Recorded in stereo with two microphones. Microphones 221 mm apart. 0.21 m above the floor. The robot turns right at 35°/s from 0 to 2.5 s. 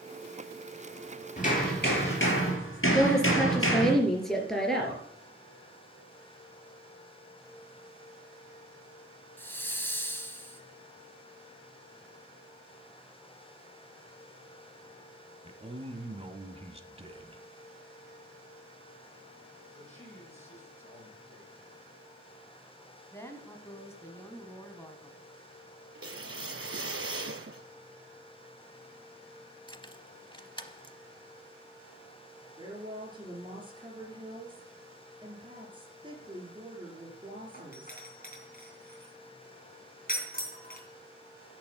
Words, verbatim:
Nor has the practice by any means yet died out. We only know he's dead. Then uprose the young Lord of Arkell. Farewell to the moss-covered hills and paths thickly bordered with blossoms.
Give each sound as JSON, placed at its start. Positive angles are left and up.
{"t": 1.4, "sound": "hammering", "azimuth_deg": 35, "distance_m": 4.0}
{"t": 2.9, "sound": "a woman speaking", "side_deg": 0, "distance_m": 3.0}
{"t": 9.4, "sound": "a hiss", "side_deg": 10, "distance_m": 1.7}
{"t": 15.4, "sound": "a man speaking", "side_deg": -25, "distance_m": 1.1}
{"t": 19.8, "sound": "a man speaking", "side_deg": 30, "distance_m": 6.5}
{"t": 23.1, "sound": "a woman speaking", "side_deg": 10, "distance_m": 1.5}
{"t": 25.9, "sound": "a whoosh", "side_deg": -80, "distance_m": 0.7}
{"t": 29.7, "sound": "keys jangling", "side_deg": 20, "distance_m": 0.7}
{"t": 32.6, "sound": "a woman speaking", "side_deg": -20, "distance_m": 3.5}
{"t": 37.5, "sound": "a doorbell", "side_deg": 40, "distance_m": 3.0}